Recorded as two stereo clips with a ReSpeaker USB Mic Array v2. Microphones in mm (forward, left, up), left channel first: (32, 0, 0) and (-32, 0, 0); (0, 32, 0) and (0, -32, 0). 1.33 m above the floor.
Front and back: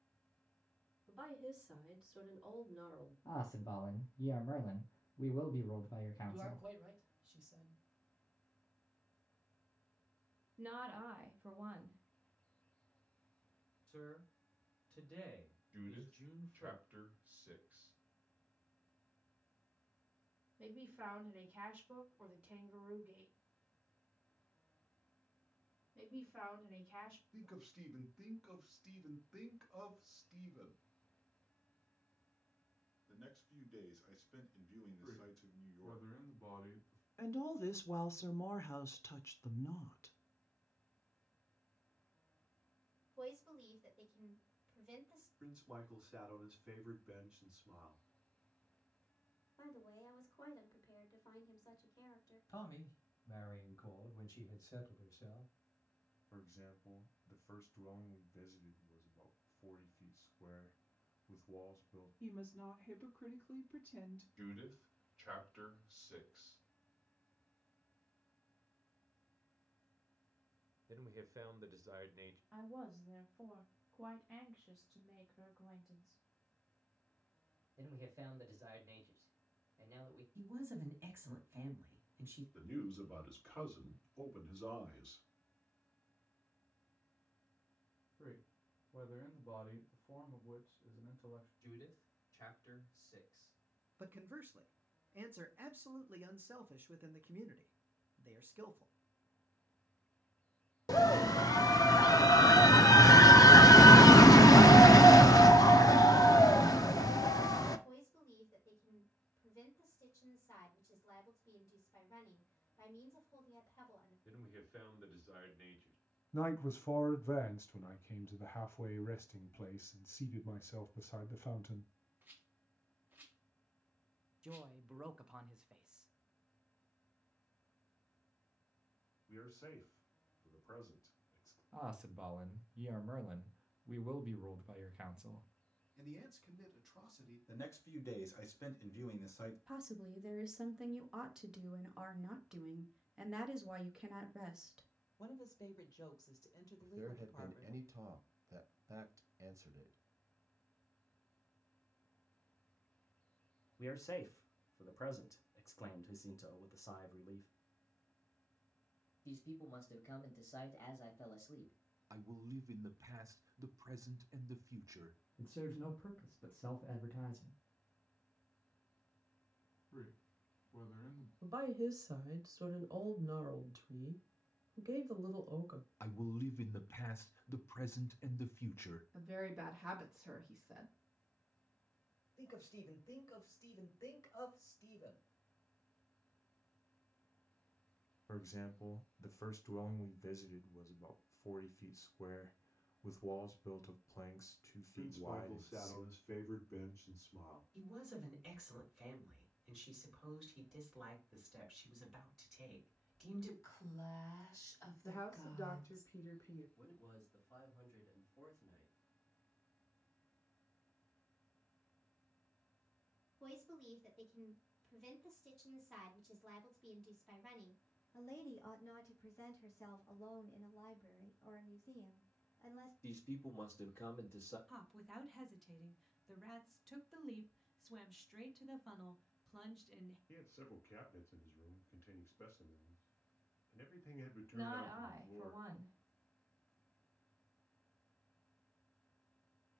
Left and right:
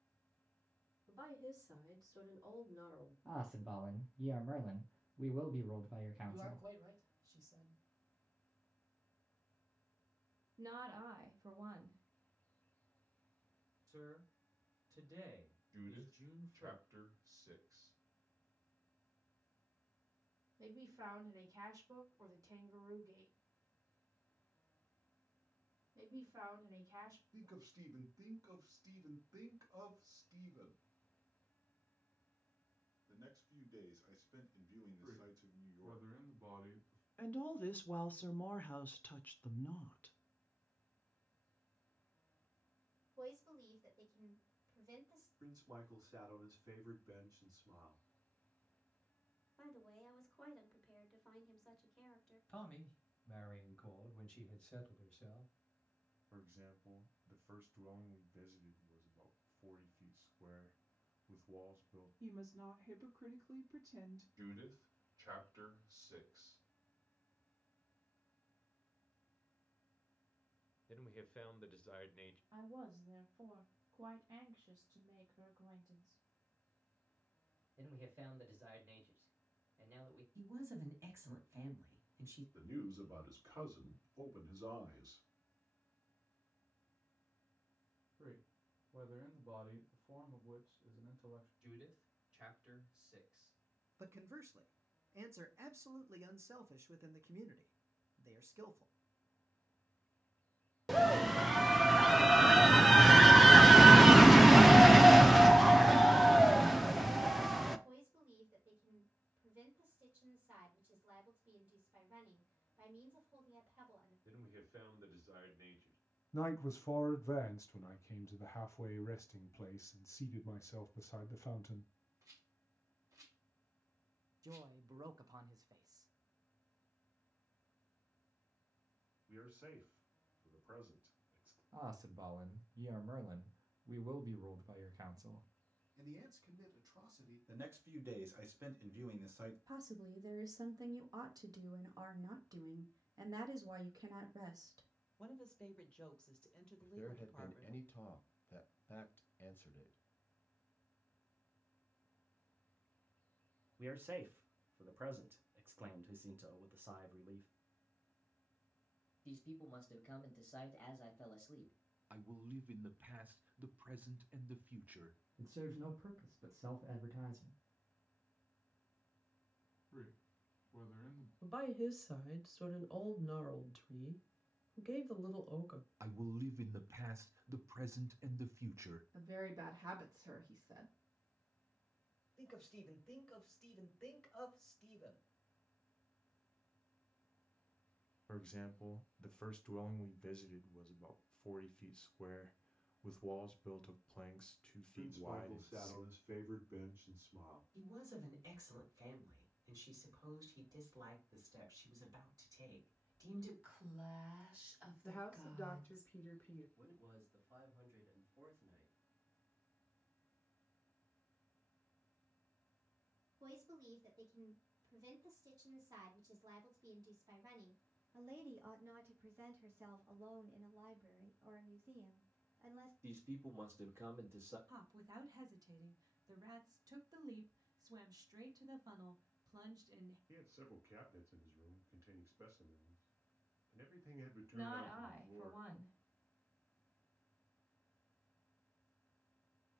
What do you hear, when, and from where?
1.1 s a woman speaking: 95° right, 3 m
3.2 s a man speaking: 15° right, 0.7 m
6.3 s a man speaking: 100° right, 1.8 m
10.6 s a woman speaking: 115° right, 0.7 m
13.9 s a man speaking: 75° right, 1.9 m
15.7 s a man speaking: 115° right, 1.5 m
20.6 s a man speaking: 110° right, 1.5 m
25.9 s a man speaking: 80° right, 3 m
27.3 s a man speaking: 95° right, 1.2 m
33.1 s a man speaking: 90° right, 1.8 m
35.0 s a man speaking: 40° right, 2.5 m
37.2 s a woman speaking: 30° left, 0.5 m
43.2 s a woman speaking: 95° right, 2 m
45.4 s a man speaking: 100° right, 2.5 m
49.6 s a woman speaking: 5° left, 1.3 m
52.5 s a man speaking: 15° left, 1.6 m
56.3 s a man speaking: 40° right, 0.8 m
62.2 s a woman speaking: 65° right, 2.5 m
64.4 s a man speaking: 90° right, 2.5 m
70.9 s a man speaking: 160° left, 0.6 m
72.5 s a woman speaking: 95° right, 1.0 m
77.8 s a man speaking: 135° right, 1.1 m
80.3 s a woman speaking: 135° right, 1.3 m
82.5 s a man speaking: 80° right, 2.5 m
88.2 s a man speaking: 50° right, 1.3 m
91.6 s a man speaking: 15° right, 1.7 m
94.0 s a man speaking: 130° right, 0.6 m
100.9 s a scream: 5° right, 0.5 m
107.8 s a woman speaking: 40° right, 2 m
114.2 s a man speaking: 80° right, 3 m
116.3 s a man speaking: 45° left, 0.7 m
122.2 s a rattle: 120° right, 1.0 m
124.4 s a man speaking: 105° right, 0.6 m
129.3 s a man speaking: 30° right, 2.0 m
131.7 s a man speaking: 105° right, 0.8 m
136.0 s a man speaking: 90° right, 1.7 m
137.5 s a man speaking: 40° right, 1.0 m
139.7 s a woman speaking: 100° right, 0.9 m
145.2 s a woman speaking: 15° left, 1.0 m
146.8 s a man speaking: 145° left, 0.6 m
153.8 s a man speaking: 35° right, 0.9 m
159.2 s a man speaking: 20° left, 1.2 m
162.1 s a man speaking: 155° right, 0.5 m
165.4 s a man speaking: 60° right, 0.9 m
169.9 s a man speaking: 15° left, 1.6 m
171.4 s a woman speaking: straight behind, 1.0 m
176.0 s a man speaking: 50° right, 0.6 m
179.1 s a woman speaking: 100° right, 1.0 m
182.4 s a man speaking: 10° left, 1.5 m
188.3 s a man speaking: 15° left, 0.7 m
195.0 s a man speaking: 40° right, 2.5 m
197.7 s a woman speaking: 90° right, 3 m
203.6 s a woman speaking: 25° right, 1.7 m
205.0 s a woman speaking: 25° left, 1.5 m
206.8 s a man speaking: 45° right, 2.5 m
213.4 s a woman speaking: 85° right, 2 m
218.1 s a woman speaking: 40° right, 1.5 m
223.0 s a man speaking: 45° right, 1.7 m
224.7 s a woman speaking: 90° right, 0.9 m
230.3 s a man speaking: 50° right, 1.6 m
234.5 s a woman speaking: 155° right, 1.0 m